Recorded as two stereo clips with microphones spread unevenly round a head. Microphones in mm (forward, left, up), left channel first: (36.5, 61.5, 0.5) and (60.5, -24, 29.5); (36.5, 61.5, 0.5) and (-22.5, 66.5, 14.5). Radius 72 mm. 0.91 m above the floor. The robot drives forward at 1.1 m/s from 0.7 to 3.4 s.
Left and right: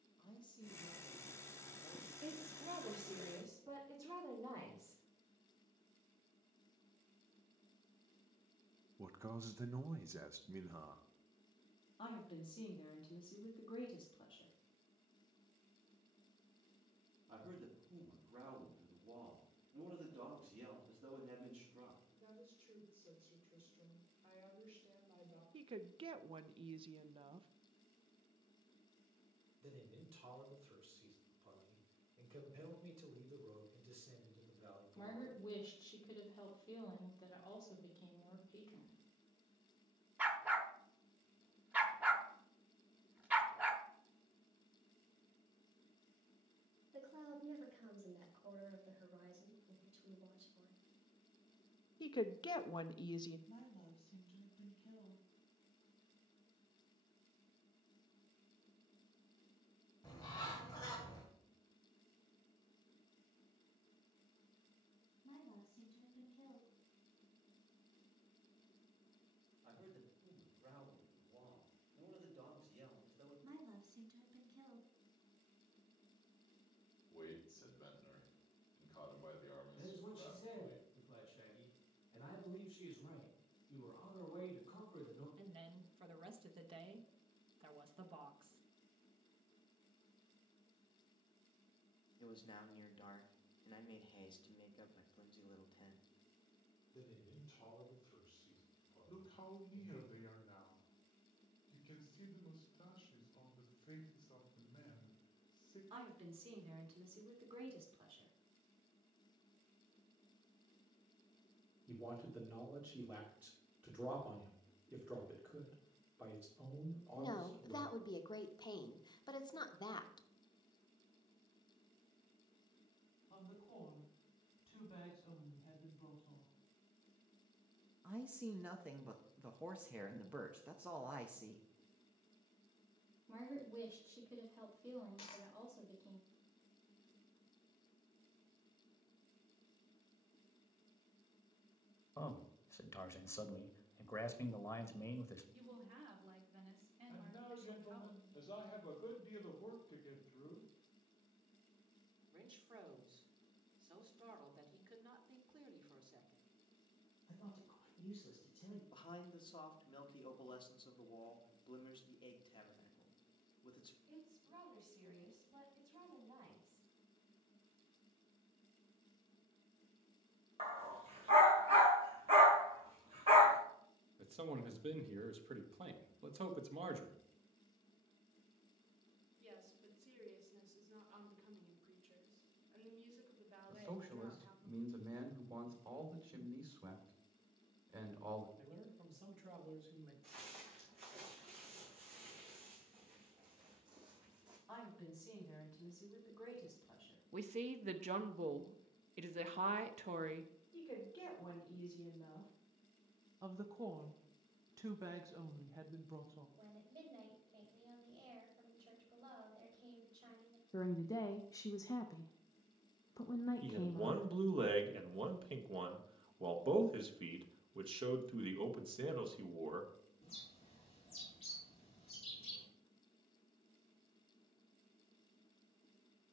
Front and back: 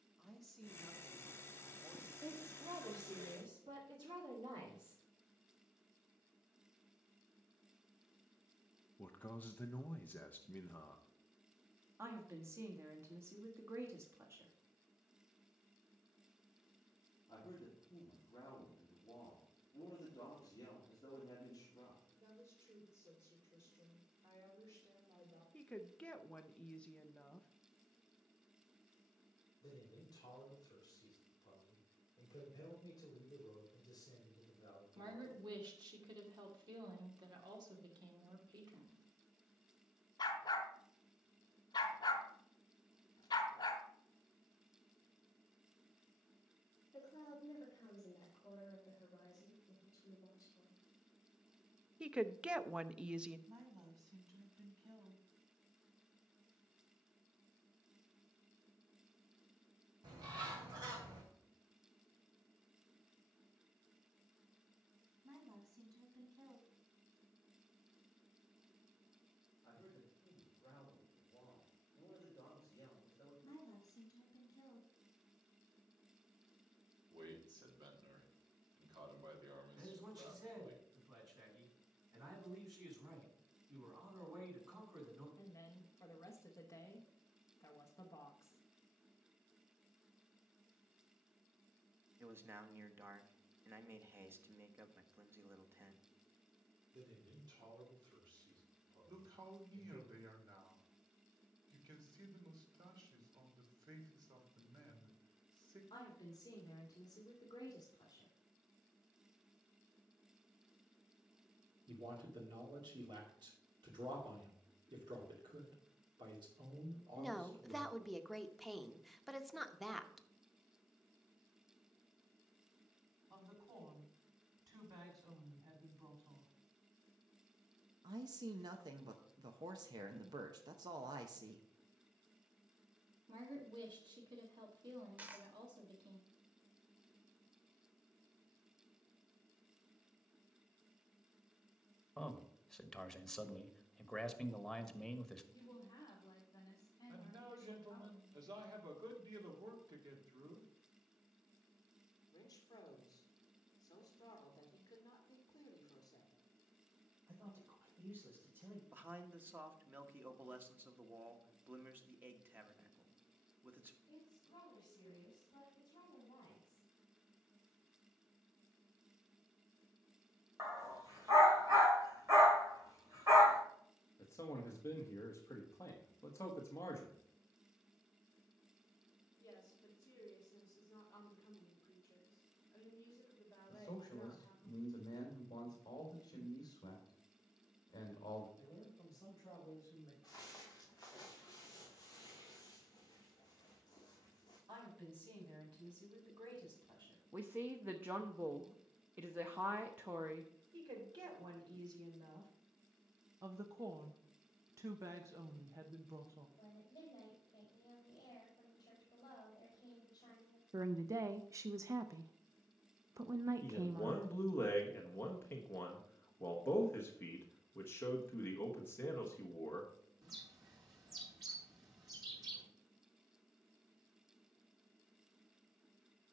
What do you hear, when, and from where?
0.2 s a man speaking: 80° left, 2.5 m; by 2.1 s 120° left, 2.5 m
2.2 s a woman speaking: 110° right, 1.5 m; by 5.0 s 145° right, 2.5 m
9.0 s a man speaking: 5° right, 0.6 m
12.0 s a woman speaking: 125° left, 1.5 m
17.3 s a man speaking: 60° right, 2.5 m
22.2 s a woman speaking: 130° right, 2.5 m
25.5 s a woman speaking: 55° right, 0.6 m
29.6 s a man speaking: 55° right, 3.5 m
35.0 s a woman speaking: 170° left, 2 m
40.2 s a dog barking: 10° right, 1.0 m
46.9 s a woman speaking: 60° right, 2.5 m
52.0 s a woman speaking: 95° left, 0.6 m
53.5 s a woman speaking: 150° left, 5 m
60.0 s a bird: straight behind, 2 m
65.2 s a woman speaking: 165° left, 5 m
69.6 s a man speaking: 65° right, 4 m
73.4 s a woman speaking: 25° right, 2.5 m
77.1 s a man speaking: 170° left, 2 m
79.8 s a man speaking: 165° left, 5.5 m
85.4 s a woman speaking: 40° right, 1.0 m
92.2 s a man speaking: 120° left, 1.1 m
96.9 s a man speaking: 170° left, 2.5 m
99.1 s a man speaking: 165° left, 2.5 m
105.9 s a woman speaking: 50° right, 2.5 m
111.9 s a man speaking: 155° right, 2.5 m
117.2 s a woman speaking: 80° left, 0.9 m
123.3 s a woman speaking: 160° left, 5.5 m
128.0 s a man speaking: 165° right, 0.8 m
133.3 s a woman speaking: 155° right, 2 m
135.2 s a dropped coin: 150° left, 0.7 m
142.2 s a man speaking: 70° left, 1.2 m
145.5 s a woman speaking: 60° right, 3 m
147.1 s a man speaking: 160° left, 2 m
152.3 s a woman speaking: 30° right, 1.7 m
157.3 s a man speaking: 120° left, 4.5 m
158.9 s a man speaking: 115° left, 1.3 m
164.1 s a woman speaking: 40° right, 4 m
170.6 s a dog barking: 120° right, 1.5 m
174.2 s a man speaking: 55° right, 1.4 m
179.4 s a woman speaking: 75° right, 2.5 m
183.7 s a man speaking: 40° right, 2.5 m
188.6 s a man speaking: 75° right, 4 m
190.2 s footsteps: 90° right, 3.5 m; by 194.6 s 50° right, 2.5 m
194.7 s a woman speaking: 160° right, 3 m
197.3 s a woman speaking: 105° right, 0.7 m
200.7 s a woman speaking: 175° left, 3 m
203.4 s a woman speaking: 145° right, 0.8 m
206.6 s a woman speaking: 45° right, 4 m
210.7 s a woman speaking: 135° left, 0.5 m
213.6 s a man speaking: 45° right, 1.1 m
220.2 s a bird: 155° left, 5 m